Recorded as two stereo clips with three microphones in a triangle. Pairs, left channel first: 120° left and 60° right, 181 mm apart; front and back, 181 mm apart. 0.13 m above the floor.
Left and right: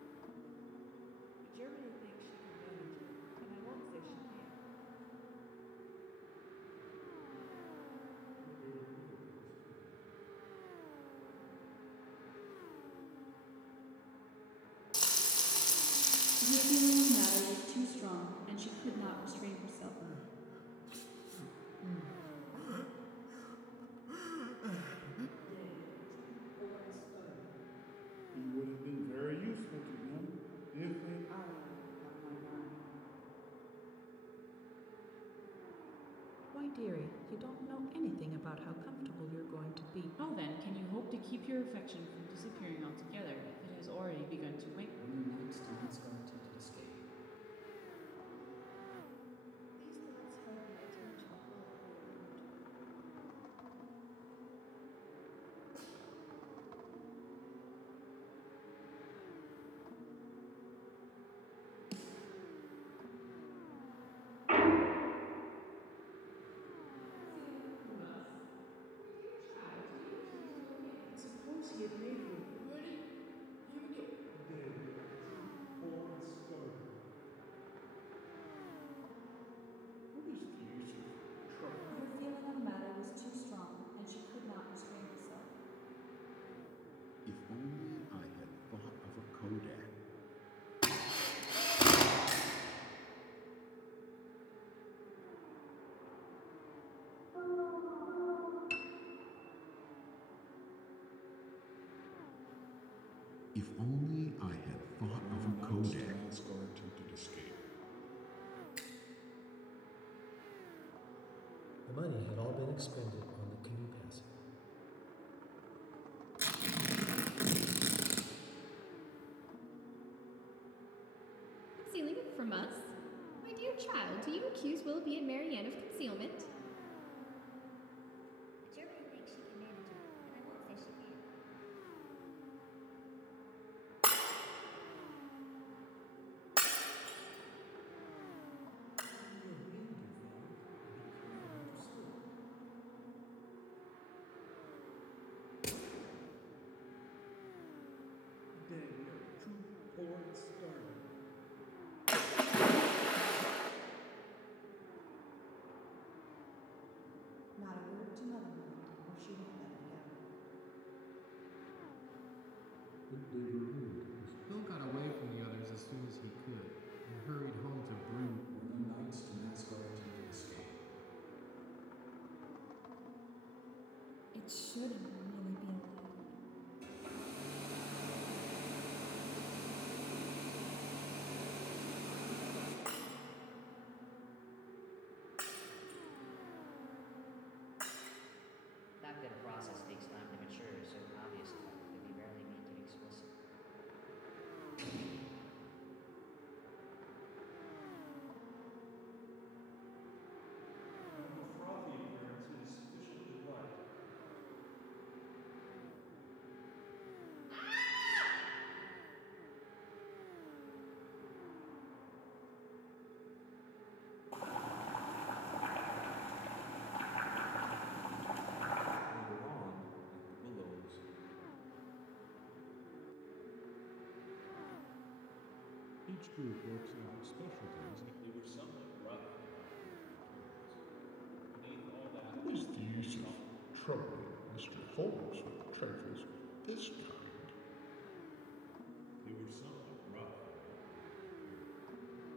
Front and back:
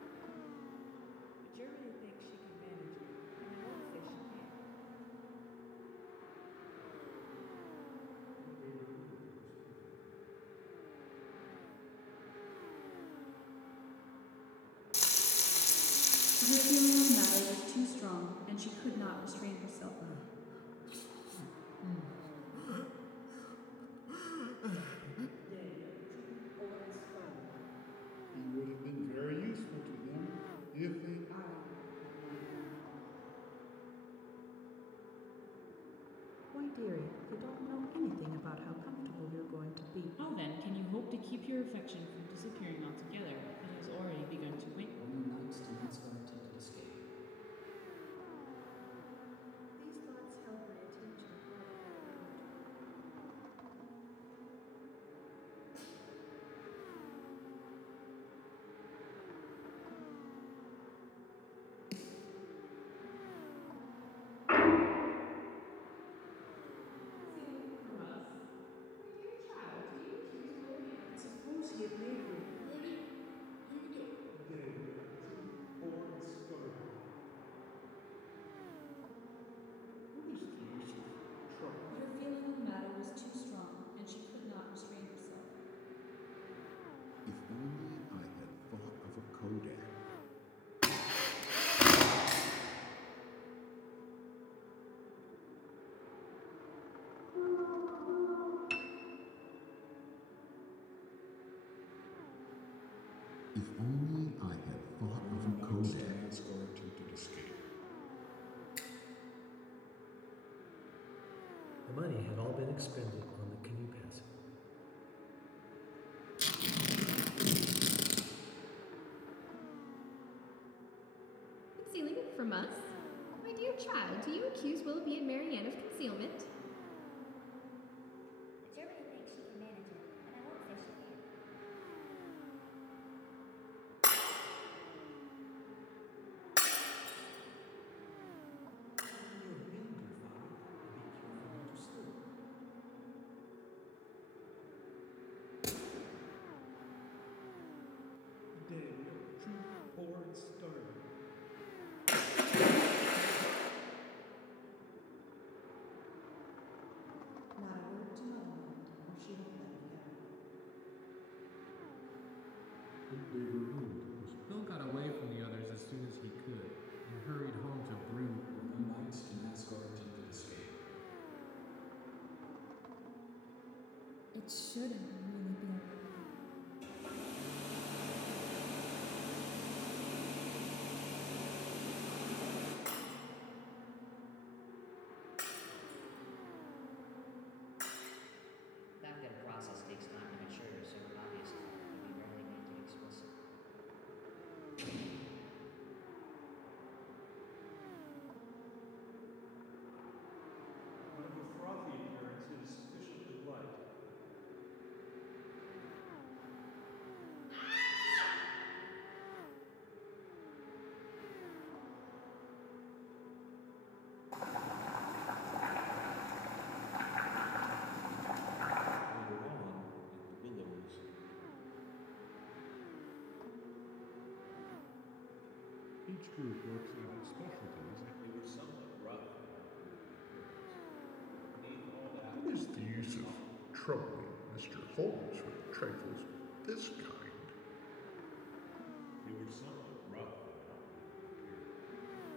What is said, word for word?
Germany thinks she can manage it, and I won't say she can't. The feeling of matter was too strong, and she could not restrain herself. He would have been very useful to them if they... Why, dearie, you don't know anything about how comfortable you're going to be. How then can you hope to keep your affection from disappearing altogether if it has already begun to wane? When the night Stephen's attempted escape. These thoughts held my attention all around. Suppose he had made you ready? You do. David, born stubborn. What is the use of trouble? Her feeling of matter was too strong, and she could not restrain herself. If only I had thought of a Kodak. If only I had thought of a Kodak. Scar attempted escape. The money had all been expended on the canoe passing. Concealing it from us? My dear child, do you accuse Willoughby and Marianne of concealment? Germany thinks she can manage it, and I won't say she can't. Born starving. Not a word to Motherland, or she won't let me go. But they were ruined. Bill got away from the others as soon as he could, and hurried home to brood. One night, Scar attempted escape. It shouldn't really be a That process takes time to mature, so obviously we rarely make it explicit. The frothy appearance is sufficiently light. Each group works out specialties. It was somewhat rough. What is the use of troubling Mister Holmes with trifles of this kind? They were somewhat rough.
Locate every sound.
1.4 s a woman speaking: 25° right, 2.5 m
8.4 s a man speaking: 50° left, 7.5 m
14.9 s frying: 55° left, 1.7 m
16.4 s a woman speaking: 60° right, 1.4 m
20.0 s crying: 20° right, 1.0 m
25.4 s a man speaking: 80° left, 6.5 m
28.3 s a man speaking: 15° left, 2 m
31.3 s a woman speaking: 15° right, 3.5 m
36.5 s a woman speaking: 145° right, 1.1 m
40.2 s a woman speaking: 10° right, 1.7 m
45.0 s a man speaking: 30° right, 4 m
49.8 s a woman speaking: 105° left, 2.0 m
55.8 s a snare drum: 25° right, 5 m
61.9 s a snare drum: 5° right, 1.5 m
64.5 s a clunk: 60° right, 1.3 m
67.2 s a woman speaking: 75° right, 6 m
71.1 s a woman speaking: 70° right, 1.8 m
72.5 s a child speaking: 20° left, 4.5 m
74.3 s a man speaking: 70° left, 8 m
80.1 s a man speaking: 30° right, 4 m
81.9 s a woman speaking: 15° left, 3.5 m
87.3 s a man speaking: 45° left, 1.3 m
90.8 s a drill: 80° left, 1.7 m
92.3 s chewing: straight ahead, 5.5 m
97.3 s an alarm: 30° left, 3.5 m
98.7 s a piano: 90° left, 0.9 m
103.5 s a man speaking: 155° right, 1.3 m
105.2 s a man speaking: 25° right, 2 m
108.8 s a finger snap: 25° left, 1.6 m
111.9 s a man speaking: 115° left, 1.5 m
116.4 s tearing paper: 10° left, 0.8 m
121.8 s a woman speaking: 40° right, 1.2 m
128.6 s a woman speaking: 75° right, 3 m
134.0 s breaking glass: straight ahead, 2 m
139.1 s a man speaking: 90° left, 4 m
145.6 s a gunshot: 110° left, 1.3 m
148.6 s a man speaking: 50° left, 2 m
152.1 s a splash: 40° left, 2 m
157.6 s a woman speaking: 10° right, 4.5 m
163.1 s a man speaking: 115° left, 4.5 m
164.5 s a man speaking: 115° right, 1.5 m
168.5 s a man speaking: 35° right, 5.5 m
174.3 s a woman speaking: 65° left, 2 m
176.8 s a hair dryer: 45° right, 4 m
182.8 s breaking glass: 15° left, 3 m
189.0 s a man speaking: 35° left, 3 m
194.8 s an explosion: 35° right, 3 m
201.1 s a man speaking: 65° left, 7 m
207.5 s a scream: 5° left, 5 m
214.3 s boiling: 70° left, 2.5 m
219.1 s a man speaking: 45° left, 2.5 m
226.1 s a man speaking: 100° right, 1.7 m
228.2 s a man speaking: 60° left, 3 m
232.3 s a man speaking: 120° left, 1.6 m
239.2 s a man speaking: 85° right, 2.5 m